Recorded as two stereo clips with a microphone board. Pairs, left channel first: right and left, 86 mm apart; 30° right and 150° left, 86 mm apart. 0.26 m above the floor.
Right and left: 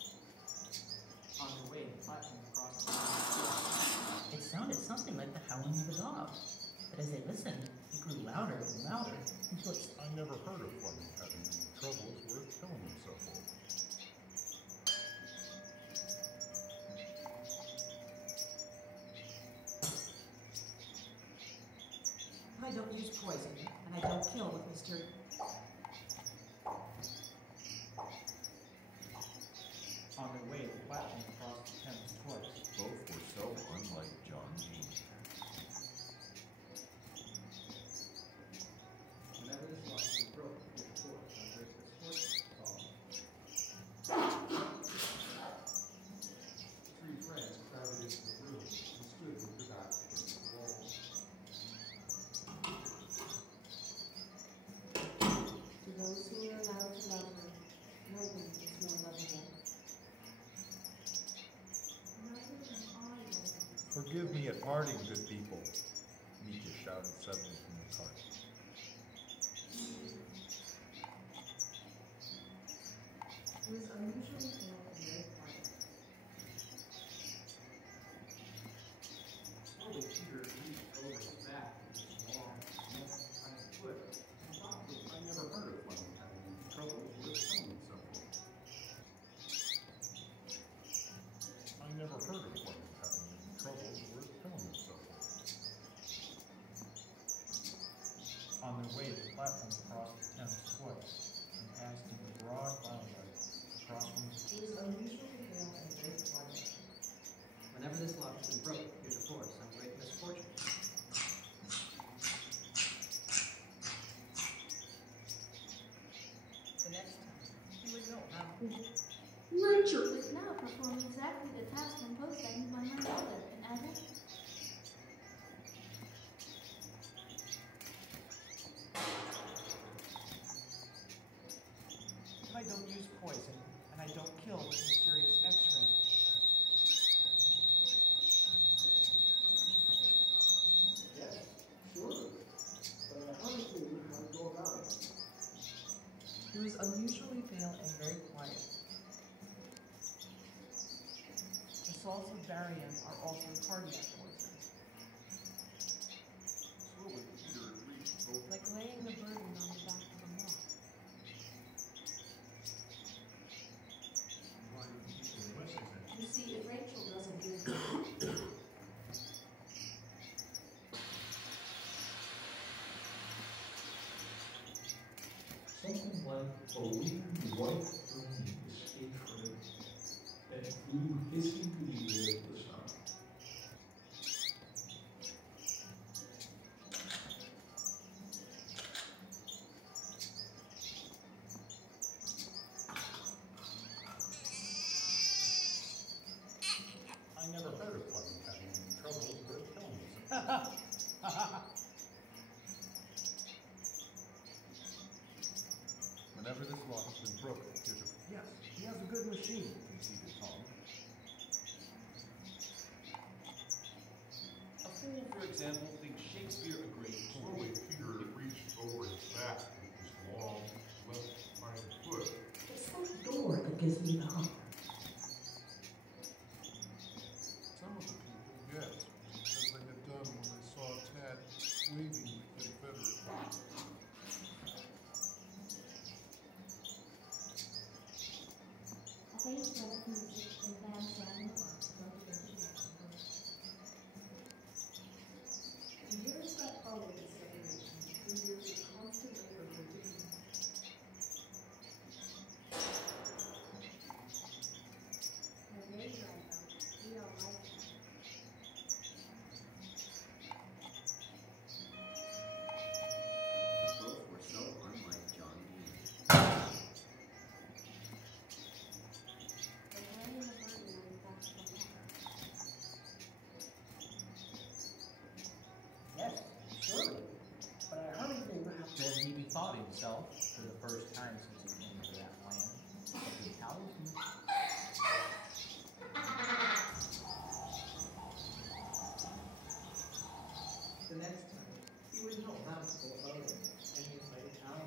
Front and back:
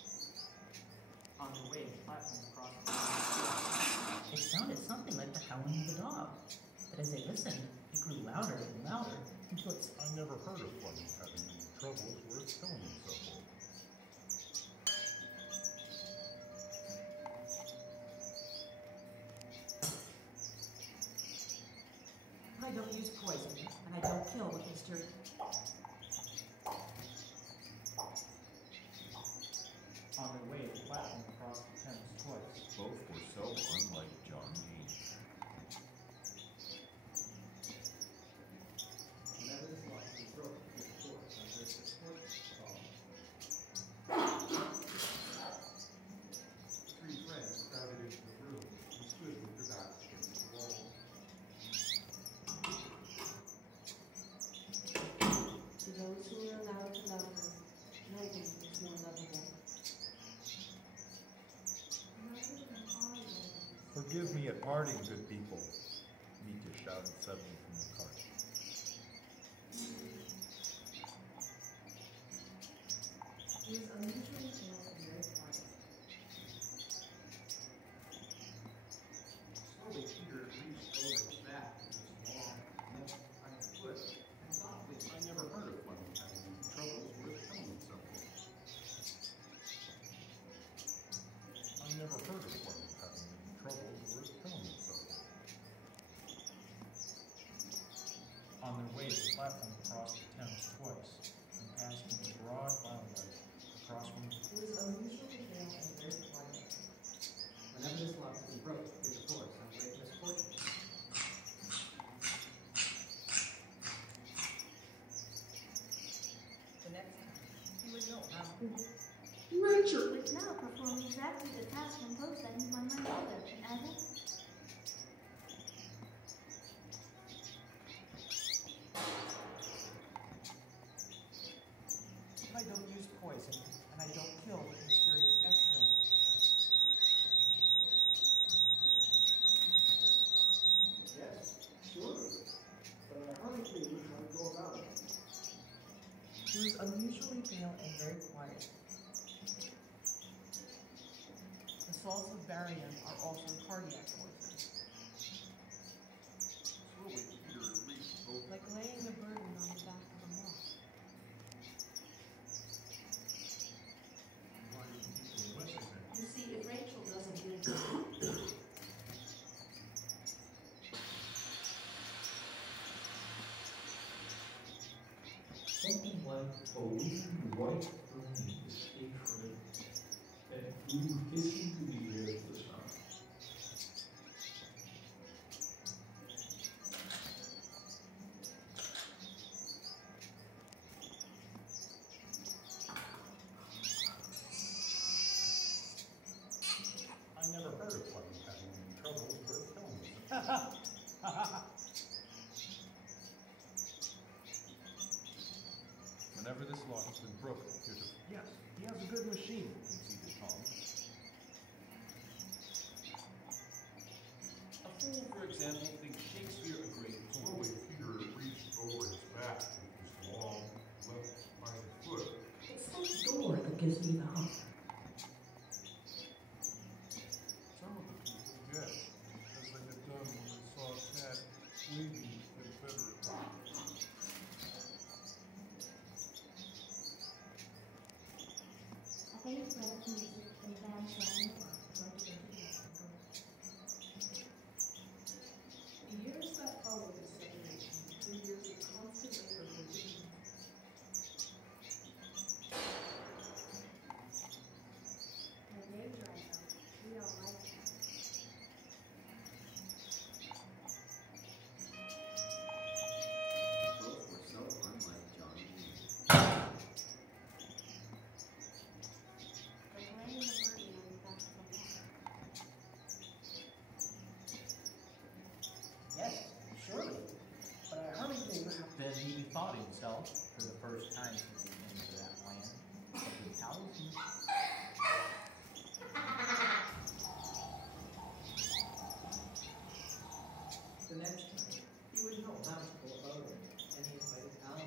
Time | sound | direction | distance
1.4 | a man speaking | 85° right | 1.9 m
2.9 | a baby crying | 110° right | 0.8 m
4.3 | a man speaking | 140° left | 1.1 m
10.0 | a man speaking | straight behind | 0.9 m
14.9 | a clink | 85° right | 1.5 m
19.8 | breaking glass | 85° right | 3.5 m
22.6 | a man speaking | 115° left | 2 m
24.0 | a pop | 175° right | 3.5 m
30.2 | a man speaking | 165° left | 1.4 m
32.8 | a man speaking | 65° right | 1.1 m
39.4 | a man speaking | 145° left | 2.5 m
44.1 | a zipper | 70° right | 4 m
46.9 | a woman speaking | 105° right | 4 m
52.5 | a door slam | 80° left | 3.5 m
55.8 | a woman speaking | 105° right | 3.5 m
62.1 | a woman speaking | 115° left | 4 m
64.0 | a man speaking | 155° left | 0.9 m
69.7 | a clunk | 165° right | 3 m
73.7 | a woman speaking | 150° left | 3 m
79.7 | a man speaking | 130° right | 4.5 m
85.1 | a man speaking | 55° left | 2.5 m
91.8 | a man speaking | 45° right | 1.0 m
98.6 | a man speaking | 55° left | 1.6 m
104.5 | a woman speaking | 70° right | 5 m
107.7 | a man speaking | straight behind | 3 m
110.6 | chewing | 140° right | 2 m
116.8 | a woman speaking | straight behind | 1.4 m
118.6 | a woman speaking | 130° left | 3.5 m
120.1 | a woman speaking | 85° right | 2 m
123.0 | a pop | 110° right | 3 m
128.9 | a gunshot | 175° left | 5.5 m
132.5 | a man speaking | 25° right | 1.3 m
134.9 | a fire alarm | 100° right | 3.5 m
141.1 | a man speaking | 115° right | 4 m
146.5 | a woman speaking | 30° right | 1.3 m
151.9 | a woman speaking | 100° left | 1.2 m
156.8 | a man speaking | 90° left | 1.8 m
158.5 | a woman speaking | 20° left | 0.9 m
164.6 | a man speaking | 145° right | 4 m
166.1 | a woman speaking | 130° right | 4 m
167.7 | a cough | 175° right | 4 m
170.9 | a hiss | 130° left | 5 m
175.7 | a man speaking | 65° right | 5.5 m
186.9 | a camera shutter | straight behind | 2.5 m
192.9 | scissors | 175° left | 2.5 m
194.3 | a baby crying | 5° right | 1.0 m
197.4 | a man speaking | 155° left | 1.6 m
200.3 | laughter | 130° left | 1.1 m
206.3 | a man speaking | 115° right | 1.0 m
208.3 | a man speaking | 90° left | 1.3 m
214.8 | a man speaking | 25° left | 1.7 m
217.3 | a man speaking | 15° left | 2.5 m
222.7 | a woman speaking | 140° right | 5.5 m
227.8 | a man speaking | 5° left | 1.1 m
233.2 | a zipper | 165° right | 3.5 m
239.3 | a woman speaking | 115° right | 2.5 m
246.1 | a woman speaking | 120° left | 4.5 m
252.7 | a gunshot | 100° right | 5.5 m
255.7 | a woman speaking | 150° right | 3 m
261.9 | a violin | 45° left | 2.5 m
264.0 | a man speaking | 25° right | 2.5 m
266.3 | a door slam | 110° left | 0.8 m
269.9 | a woman speaking | 85° left | 1.9 m
276.1 | a man speaking | 115° right | 1.7 m
279.0 | a man speaking | 70° right | 1.2 m
283.1 | a giggle | 90° right | 5.5 m
286.9 | a bird | 45° right | 4 m
291.1 | a woman speaking | 140° left | 4.5 m